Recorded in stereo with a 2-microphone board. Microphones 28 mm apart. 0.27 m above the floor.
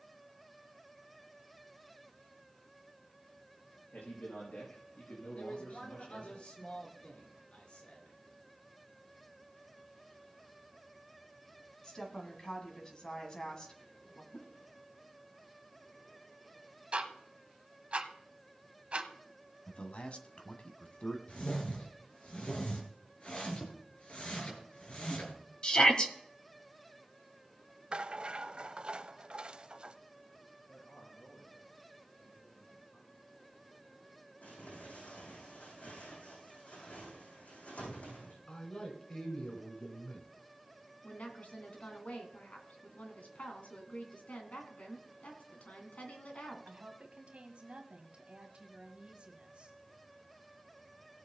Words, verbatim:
Had he been on deck, he could no longer so much. There was one other small thing, I said. Stepan Arkadyevich's eyes asked, what? At the last twenty or thirty. Shit! Amiable young men. When Neckerson had gone away, perhaps, with one of his pals who agreed to stand back of him, that's the time Teddy lit out. I hope it contains nothing to add to your uneasiness.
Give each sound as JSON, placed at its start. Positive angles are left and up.
{"t": 3.9, "sound": "a man speaking", "side_deg": 65, "distance_m": 6.0}
{"t": 5.3, "sound": "a man speaking", "side_deg": 45, "distance_m": 4.0}
{"t": 11.8, "sound": "a woman speaking", "side_deg": 30, "distance_m": 2.5}
{"t": 14.3, "sound": "a whoosh", "side_deg": 75, "distance_m": 7.0}
{"t": 16.9, "sound": "ticking", "side_deg": -50, "distance_m": 1.3}
{"t": 19.7, "sound": "a man speaking", "side_deg": 45, "distance_m": 1.6}
{"t": 21.3, "sound": "a whoosh", "side_deg": 50, "distance_m": 3.5}
{"t": 25.6, "sound": "a shout", "side_deg": 30, "distance_m": 1.7}
{"t": 27.9, "sound": "a rattle", "side_deg": -40, "distance_m": 0.5}
{"t": 30.7, "sound": "a man speaking", "side_deg": 85, "distance_m": 7.5}
{"t": 34.4, "sound": "crumpling", "side_deg": 65, "distance_m": 8.0}
{"t": 38.5, "sound": "a man speaking", "side_deg": 30, "distance_m": 3.0}
{"t": 41.0, "sound": "a woman speaking", "side_deg": 60, "distance_m": 3.0}
{"t": 46.6, "sound": "a woman speaking", "side_deg": -45, "distance_m": 1.8}